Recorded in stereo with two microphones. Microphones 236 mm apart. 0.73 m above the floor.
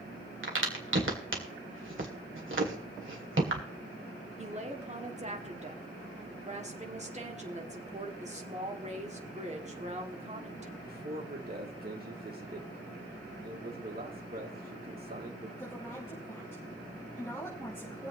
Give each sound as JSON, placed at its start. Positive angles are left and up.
{"t": 0.4, "sound": "a crack", "side_deg": -55, "distance_m": 2.0}
{"t": 4.4, "sound": "a woman speaking", "side_deg": -30, "distance_m": 1.6}
{"t": 10.8, "sound": "a man speaking", "side_deg": -40, "distance_m": 2.0}
{"t": 15.6, "sound": "a woman speaking", "side_deg": 10, "distance_m": 3.5}